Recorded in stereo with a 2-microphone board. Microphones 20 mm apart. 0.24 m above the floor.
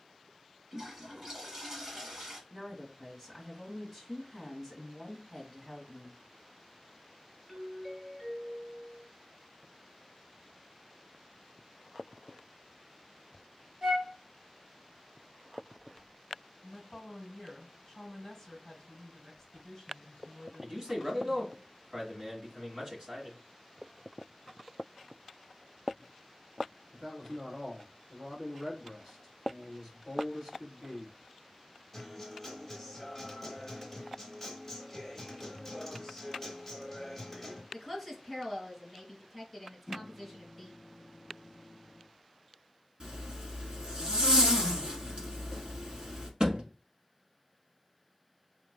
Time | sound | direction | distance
0.7 | a toilet flushing | 30° right (ahead or behind) | 1.7 m
2.5 | a woman speaking | 5° right (ahead or behind) | 1.4 m
7.5 | a doorbell | centre (ahead or behind) | 2 m
13.8 | a flute | 30° right (ahead or behind) | 1.2 m
16.6 | a woman speaking | 20° left (ahead or behind) | 1.5 m
20.6 | a man speaking | 40° right (ahead or behind) | 1.4 m
26.9 | a man speaking | 50° right (ahead or behind) | 2 m
31.9 | a guitar | 10° left (ahead or behind) | 1.0 m
37.7 | a woman speaking | 10° right (ahead or behind) | 2 m
39.9 | a microwave | 20° right (ahead or behind) | 1.2 m
43.0 | a zipper | 60° right (ahead or behind) | 1.3 m
46.4 | a thud | 55° right (ahead or behind) | 1.0 m